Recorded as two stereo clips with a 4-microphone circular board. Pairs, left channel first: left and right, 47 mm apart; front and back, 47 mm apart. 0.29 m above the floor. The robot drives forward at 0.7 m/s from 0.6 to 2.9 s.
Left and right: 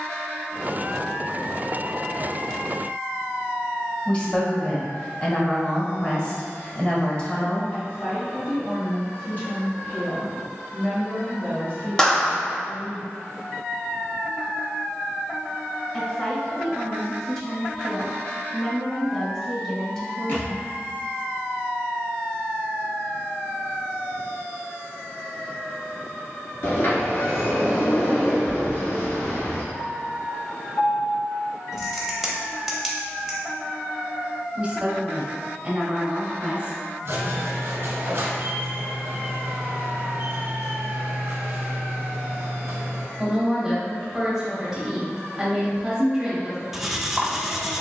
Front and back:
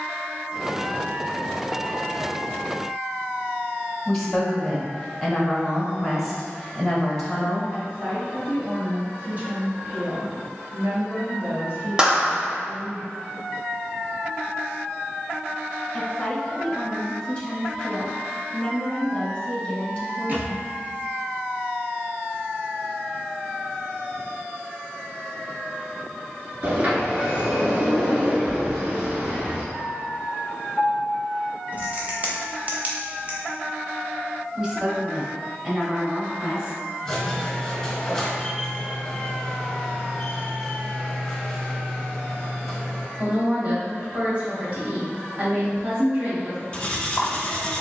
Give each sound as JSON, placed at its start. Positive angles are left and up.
{"t": 4.0, "sound": "a woman speaking", "azimuth_deg": 80, "distance_m": 1.3}
{"t": 7.7, "sound": "a woman speaking", "azimuth_deg": 130, "distance_m": 2.0}
{"t": 12.0, "sound": "a clap", "azimuth_deg": 135, "distance_m": 0.7}
{"t": 15.9, "sound": "a woman speaking", "azimuth_deg": 25, "distance_m": 1.1}
{"t": 20.3, "sound": "a thud", "azimuth_deg": 130, "distance_m": 1.2}
{"t": 26.6, "sound": "a sliding door", "azimuth_deg": 120, "distance_m": 1.4}
{"t": 29.7, "sound": "a piano", "azimuth_deg": 65, "distance_m": 1.5}
{"t": 31.7, "sound": "a crack", "azimuth_deg": -170, "distance_m": 0.9}
{"t": 34.5, "sound": "a woman speaking", "azimuth_deg": -125, "distance_m": 1.0}
{"t": 37.0, "sound": "a squeak", "azimuth_deg": -80, "distance_m": 1.0}
{"t": 43.2, "sound": "a woman speaking", "azimuth_deg": -155, "distance_m": 1.6}
{"t": 46.7, "sound": "cutlery clinking", "azimuth_deg": -15, "distance_m": 0.6}